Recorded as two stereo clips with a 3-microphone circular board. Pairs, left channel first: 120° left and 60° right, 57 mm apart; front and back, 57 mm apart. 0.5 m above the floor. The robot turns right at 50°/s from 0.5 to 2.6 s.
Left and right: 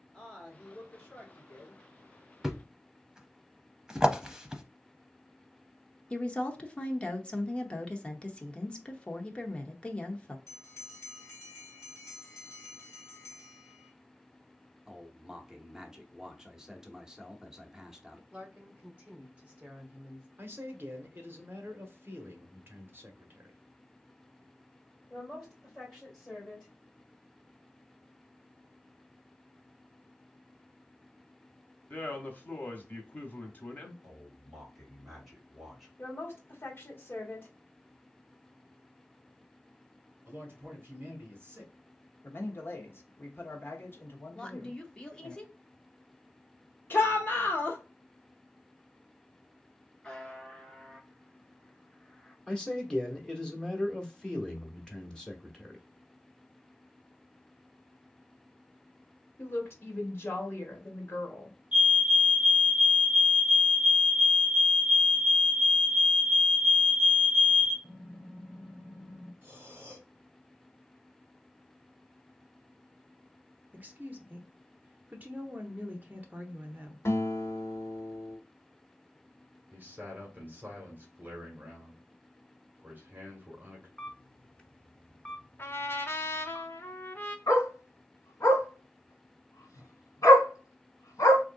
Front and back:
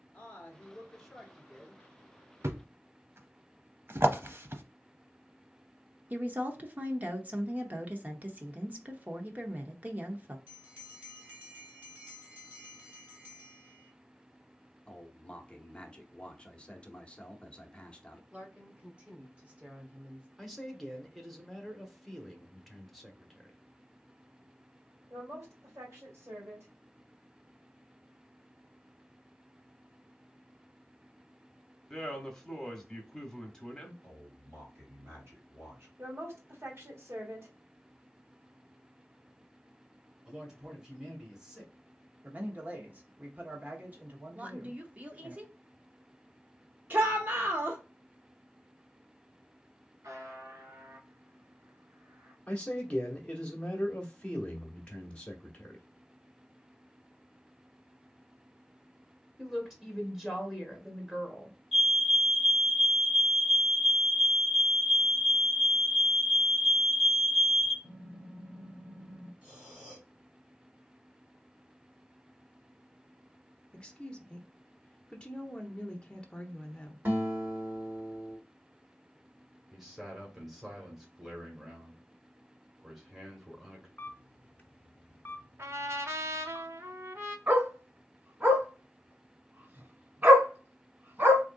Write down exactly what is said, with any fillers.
Ah, he looked a shark, he did. He resolved to find out something about his antecedents before he permitted the young fellow. Oh, mocking magic watch, I said to myself as I passed out. Larkin continued to stare on him in... I say again, it is a matter of feeling, returned the secretary. Your most affectionate servant, There on the floor is the equivalent to an M. Oh, mocking magic watch. Your most affectionate servant. A large part of humanity is sick. For many delays, we put our baggage into one Lawton, balloon. Do you feel easy? Come on! I say again, it is a matter of feeling, returned the secretary. He looked even jollier than the girl. Excuse me, but you know one really can't argue in them. He sat up in silence, glaring round, where his hands were unac...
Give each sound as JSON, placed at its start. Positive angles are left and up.
{"t": 0.1, "sound": "a man speaking", "azimuth_deg": 55, "distance_m": 1.7}
{"t": 2.4, "sound": "a thud", "azimuth_deg": -145, "distance_m": 0.6}
{"t": 6.1, "sound": "a woman speaking", "azimuth_deg": 170, "distance_m": 0.7}
{"t": 10.5, "sound": "a bell", "azimuth_deg": 130, "distance_m": 1.6}
{"t": 14.9, "sound": "a man speaking", "azimuth_deg": -5, "distance_m": 0.7}
{"t": 18.3, "sound": "a woman speaking", "azimuth_deg": -115, "distance_m": 1.8}
{"t": 20.4, "sound": "a man speaking", "azimuth_deg": -90, "distance_m": 1.1}
{"t": 25.1, "sound": "a woman speaking", "azimuth_deg": -145, "distance_m": 2.5}
{"t": 31.9, "sound": "a man speaking", "azimuth_deg": 75, "distance_m": 1.1}
{"t": 34.0, "sound": "a man speaking", "azimuth_deg": -145, "distance_m": 3.0}
{"t": 36.0, "sound": "a woman speaking", "azimuth_deg": 160, "distance_m": 1.5}
{"t": 40.2, "sound": "a man speaking", "azimuth_deg": -100, "distance_m": 2.5}
{"t": 42.2, "sound": "a man speaking", "azimuth_deg": 140, "distance_m": 1.2}
{"t": 44.4, "sound": "a woman speaking", "azimuth_deg": 175, "distance_m": 0.7}
{"t": 46.9, "sound": "a shout", "azimuth_deg": 150, "distance_m": 1.7}
{"t": 50.0, "sound": "a buzzer", "azimuth_deg": -165, "distance_m": 1.1}
{"t": 52.5, "sound": "a man speaking", "azimuth_deg": 50, "distance_m": 1.0}
{"t": 59.4, "sound": "a woman speaking", "azimuth_deg": 110, "distance_m": 1.3}
{"t": 61.7, "sound": "a fire alarm", "azimuth_deg": -80, "distance_m": 1.8}
{"t": 67.8, "sound": "typing on a keyboard", "azimuth_deg": -120, "distance_m": 1.4}
{"t": 69.4, "sound": "breathing", "azimuth_deg": -110, "distance_m": 2.5}
{"t": 73.7, "sound": "a woman speaking", "azimuth_deg": -55, "distance_m": 0.8}
{"t": 77.0, "sound": "a guitar", "azimuth_deg": 145, "distance_m": 1.2}
{"t": 79.7, "sound": "a man speaking", "azimuth_deg": -95, "distance_m": 1.4}
{"t": 84.0, "sound": "a camera shutter", "azimuth_deg": 55, "distance_m": 0.9}
{"t": 85.6, "sound": "a trumpet", "azimuth_deg": 160, "distance_m": 0.7}
{"t": 87.5, "sound": "a dog barking", "azimuth_deg": 130, "distance_m": 1.6}